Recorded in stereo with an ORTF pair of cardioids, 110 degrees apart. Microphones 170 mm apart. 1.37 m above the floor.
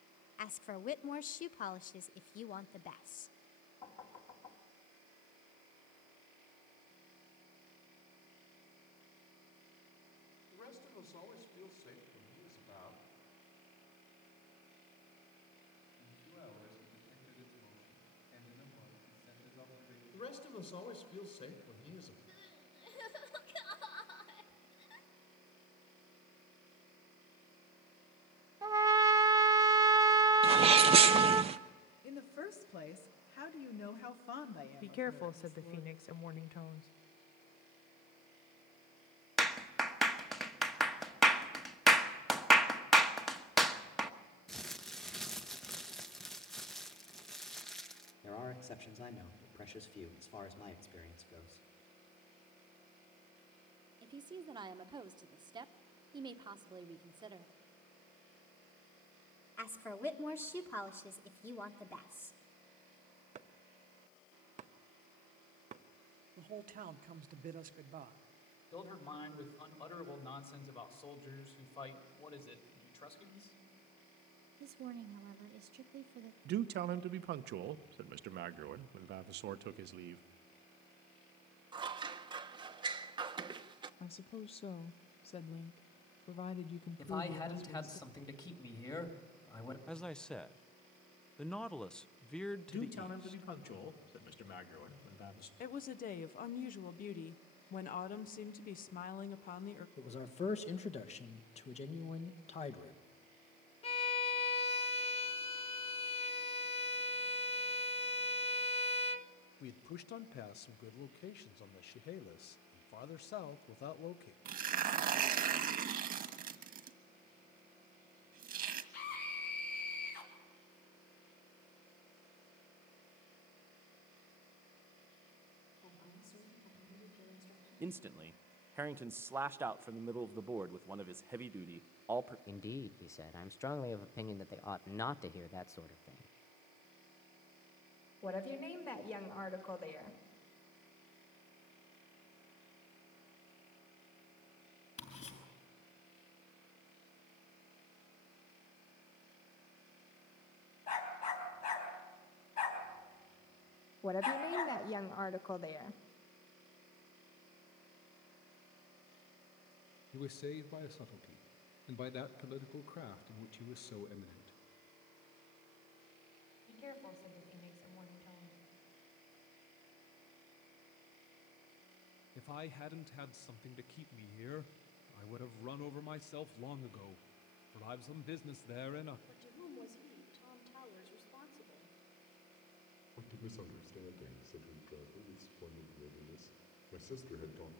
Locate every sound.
0.4 s a woman speaking: 50° left, 0.5 m
3.8 s knocking: 50° left, 3 m
10.5 s a man speaking: 55° left, 5.5 m
16.0 s a man speaking: 60° left, 6.5 m
20.1 s a man speaking: 35° left, 5 m
22.3 s crying: 25° left, 1.7 m
28.6 s a trumpet: 20° right, 0.8 m
30.4 s a sneeze: 30° right, 0.7 m
32.0 s a woman speaking: 65° left, 1.6 m
34.8 s a woman speaking: 60° left, 0.7 m
39.4 s a clap: straight ahead, 1.2 m
44.5 s crumpling: straight ahead, 0.9 m
48.2 s a man speaking: 35° left, 2.5 m
54.0 s a woman speaking: 25° right, 1.1 m
59.6 s a woman speaking: 15° left, 1.5 m
63.4 s chopping: 40° right, 0.8 m
66.4 s a man speaking: 50° right, 1.1 m
68.7 s a man speaking: 30° left, 3 m
74.6 s a woman speaking: 65° right, 0.9 m
76.5 s a man speaking: 70° right, 0.9 m
81.7 s scissors: 25° right, 0.9 m
84.0 s a woman speaking: 35° left, 0.6 m
87.0 s a man speaking: 20° left, 2.5 m
89.9 s a man speaking: 5° left, 0.6 m
92.7 s a man speaking: 60° left, 2 m
95.6 s a woman speaking: 55° left, 0.9 m
100.0 s a man speaking: 40° left, 1.4 m
103.8 s a violin: 35° left, 1.1 m
109.6 s a man speaking: 70° left, 0.9 m
114.5 s tearing paper: 55° right, 1.5 m
118.9 s a scream: 60° left, 4.5 m
125.8 s a woman speaking: 55° left, 5.5 m
127.8 s a man speaking: 10° right, 0.6 m
132.5 s a man speaking: 15° left, 0.6 m
138.2 s a woman speaking: 30° left, 2.5 m
145.0 s ticking: 40° left, 6.5 m
150.9 s a dog barking: 45° left, 4.5 m
154.0 s a woman speaking: 20° left, 1.0 m
160.1 s a man speaking: 65° left, 1.0 m
166.7 s a woman speaking: 40° left, 4.5 m
172.3 s a man speaking: 65° left, 0.6 m
179.3 s a woman speaking: 60° left, 3 m
183.2 s a man speaking: 45° left, 4 m